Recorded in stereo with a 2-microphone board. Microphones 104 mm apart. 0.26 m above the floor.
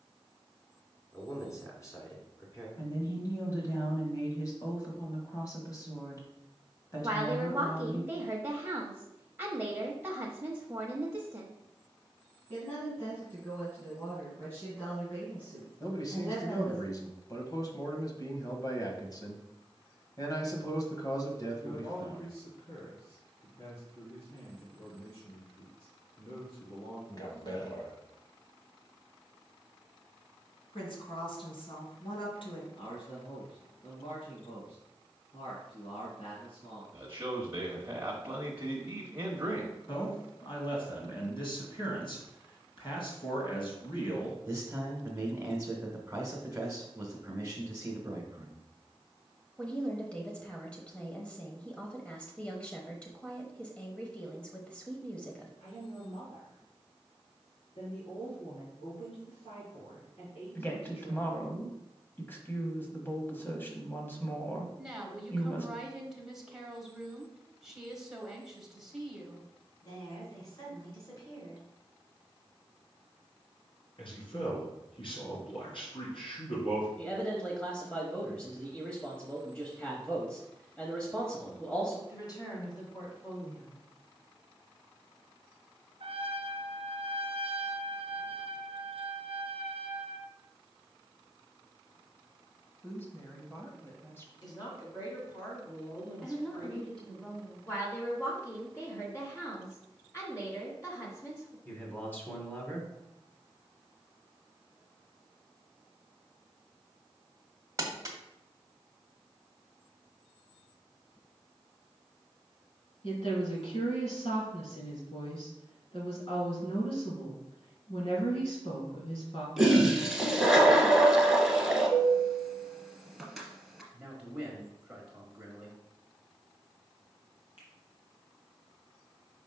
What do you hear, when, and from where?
1.1 s a man speaking: 30° left (ahead or behind), 2 m
2.8 s a woman speaking: 35° left (ahead or behind), 1.6 m
7.0 s a woman speaking: 20° right (ahead or behind), 1.1 m
12.5 s a woman speaking: 25° left (ahead or behind), 2.5 m
15.8 s a man speaking: 40° left (ahead or behind), 1.4 m
21.6 s a man speaking: 50° left (ahead or behind), 3.5 m
27.1 s a man speaking: 45° left (ahead or behind), 1.4 m
30.7 s a woman speaking: 60° left (ahead or behind), 2.5 m
32.7 s a man speaking: 60° left (ahead or behind), 2.5 m
36.9 s a man speaking: 20° right (ahead or behind), 1.1 m
39.9 s a man speaking: 55° left (ahead or behind), 2.5 m
44.5 s a man speaking: 15° right (ahead or behind), 1.1 m
49.6 s a woman speaking: 10° left (ahead or behind), 1.0 m
55.6 s a woman speaking: 70° left (ahead or behind), 3.5 m
60.5 s a woman speaking: 20° left (ahead or behind), 1.3 m
64.8 s a woman speaking: 5° right (ahead or behind), 1.3 m
69.8 s a woman speaking: 40° left (ahead or behind), 3 m
74.0 s a man speaking: 60° left (ahead or behind), 3 m
77.0 s a man speaking: 10° left (ahead or behind), 1.0 m
82.1 s a woman speaking: 40° left (ahead or behind), 2.5 m
86.0 s a trumpet: 80° right, 1.1 m
92.8 s a woman speaking: 25° left (ahead or behind), 1.3 m
94.4 s a woman speaking: 40° left (ahead or behind), 2.5 m
96.2 s a woman speaking: 15° left (ahead or behind), 2 m
97.7 s a woman speaking: 30° left (ahead or behind), 1.8 m
101.7 s a man speaking: 20° left (ahead or behind), 1.7 m
107.8 s crumpling: 30° right (ahead or behind), 1.2 m
113.0 s a woman speaking: 70° left (ahead or behind), 2.5 m
119.6 s a toilet flushing: 5° right (ahead or behind), 1.3 m
120.9 s a chime: centre (ahead or behind), 1.5 m
123.9 s a man speaking: 5° right (ahead or behind), 1.5 m
127.6 s a finger snap: 65° left (ahead or behind), 2.5 m